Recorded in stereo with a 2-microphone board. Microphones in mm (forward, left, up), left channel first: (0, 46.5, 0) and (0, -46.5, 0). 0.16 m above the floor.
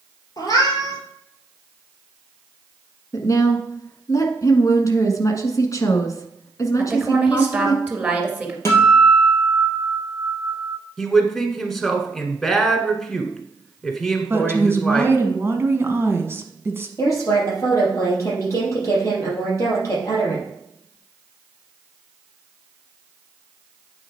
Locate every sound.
0.4 s a cat meowing: 40° left (ahead or behind), 1.9 m
3.1 s a woman speaking: 40° left (ahead or behind), 1.4 m
6.8 s a woman speaking: 20° right (ahead or behind), 2 m
8.7 s a guitar: 30° left (ahead or behind), 2.5 m
11.0 s a man speaking: centre (ahead or behind), 1.4 m
14.3 s a woman speaking: 30° right (ahead or behind), 1.1 m
17.0 s a woman speaking: 35° left (ahead or behind), 4.5 m